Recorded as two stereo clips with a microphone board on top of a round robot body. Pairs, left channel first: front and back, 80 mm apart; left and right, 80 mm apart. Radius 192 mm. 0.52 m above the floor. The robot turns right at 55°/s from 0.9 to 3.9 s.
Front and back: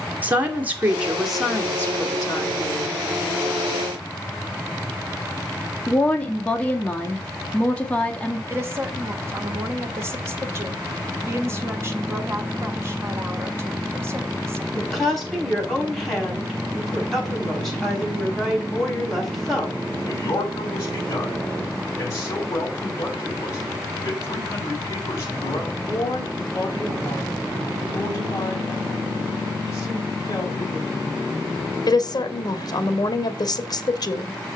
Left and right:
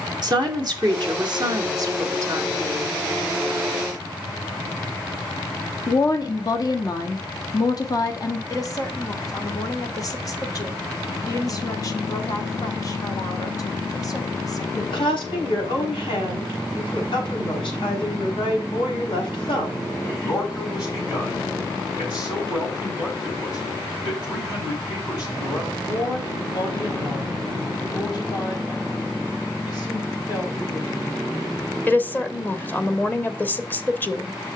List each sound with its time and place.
0.2 s a woman speaking: 110° right, 2.5 m; by 3.0 s 5° left, 2.5 m
5.9 s a woman speaking: 70° left, 1.6 m
8.5 s a woman speaking: 125° left, 1.9 m
14.8 s a woman speaking: 85° left, 5 m
19.9 s a man speaking: 55° left, 6 m
25.8 s a woman speaking: 55° left, 3.5 m
31.9 s a woman speaking: 25° left, 1.4 m